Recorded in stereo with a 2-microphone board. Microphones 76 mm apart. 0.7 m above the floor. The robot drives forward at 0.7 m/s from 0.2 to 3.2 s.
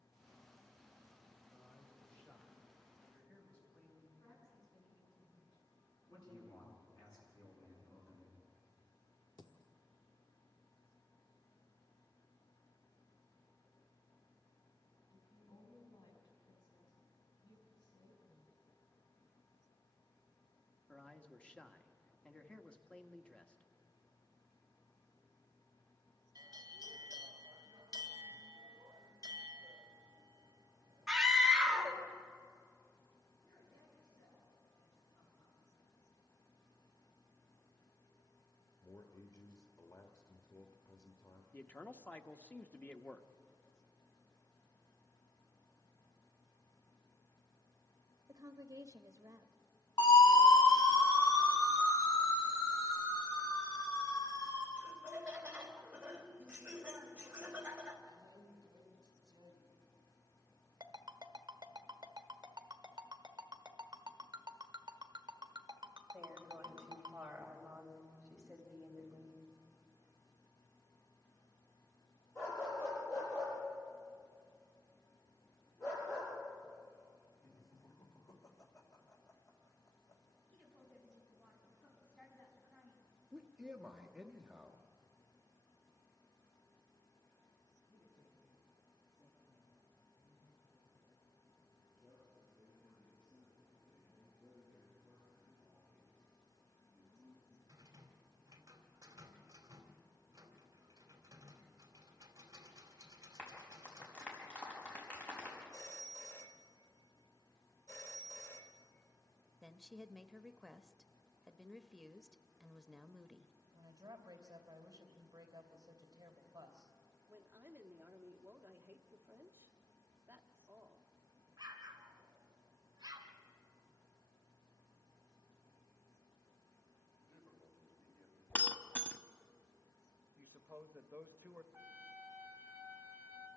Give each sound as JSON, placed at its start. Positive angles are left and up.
{"t": 1.5, "sound": "a man speaking", "side_deg": 15, "distance_m": 4.0}
{"t": 4.2, "sound": "a woman speaking", "side_deg": 50, "distance_m": 8.0}
{"t": 6.1, "sound": "a man speaking", "side_deg": 50, "distance_m": 8.5}
{"t": 9.4, "sound": "a dropped coin", "side_deg": 65, "distance_m": 1.3}
{"t": 15.1, "sound": "a woman speaking", "side_deg": 80, "distance_m": 5.5}
{"t": 20.9, "sound": "a man speaking", "side_deg": 15, "distance_m": 1.2}
{"t": 26.4, "sound": "a bell", "side_deg": -60, "distance_m": 1.9}
{"t": 31.1, "sound": "a scream", "side_deg": -5, "distance_m": 1.7}
{"t": 33.4, "sound": "a man speaking", "side_deg": 65, "distance_m": 8.5}
{"t": 38.8, "sound": "a man speaking", "side_deg": 50, "distance_m": 1.1}
{"t": 41.5, "sound": "a man speaking", "side_deg": 20, "distance_m": 0.8}
{"t": 48.3, "sound": "a woman speaking", "side_deg": -55, "distance_m": 0.7}
{"t": 50.0, "sound": "a siren", "side_deg": 80, "distance_m": 9.5}
{"t": 54.8, "sound": "laughter", "side_deg": -15, "distance_m": 3.0}
{"t": 58.1, "sound": "a man speaking", "side_deg": -60, "distance_m": 3.0}
{"t": 60.8, "sound": "a ringtone", "side_deg": -70, "distance_m": 1.2}
{"t": 66.1, "sound": "a woman speaking", "side_deg": -10, "distance_m": 4.0}
{"t": 72.3, "sound": "a dog barking", "side_deg": 35, "distance_m": 8.0}
{"t": 77.4, "sound": "laughter", "side_deg": 55, "distance_m": 3.0}
{"t": 80.5, "sound": "a woman speaking", "side_deg": 15, "distance_m": 5.5}
{"t": 83.3, "sound": "a man speaking", "side_deg": -10, "distance_m": 1.0}
{"t": 87.9, "sound": "a woman speaking", "side_deg": 45, "distance_m": 7.0}
{"t": 91.7, "sound": "a man speaking", "side_deg": 20, "distance_m": 10.0}
{"t": 97.7, "sound": "a rattle", "side_deg": -45, "distance_m": 2.5}
{"t": 103.4, "sound": "a clap", "side_deg": 15, "distance_m": 4.5}
{"t": 105.7, "sound": "a phone ringing", "side_deg": 40, "distance_m": 1.2}
{"t": 109.6, "sound": "a woman speaking", "side_deg": 0, "distance_m": 0.6}
{"t": 113.7, "sound": "a woman speaking", "side_deg": -55, "distance_m": 3.0}
{"t": 117.3, "sound": "a woman speaking", "side_deg": -30, "distance_m": 1.1}
{"t": 121.6, "sound": "an explosion", "side_deg": -65, "distance_m": 1.9}
{"t": 127.2, "sound": "a man speaking", "side_deg": 45, "distance_m": 3.0}
{"t": 128.5, "sound": "breaking glass", "side_deg": 20, "distance_m": 0.6}
{"t": 130.4, "sound": "a man speaking", "side_deg": -25, "distance_m": 0.7}
{"t": 131.7, "sound": "a trumpet", "side_deg": -25, "distance_m": 2.0}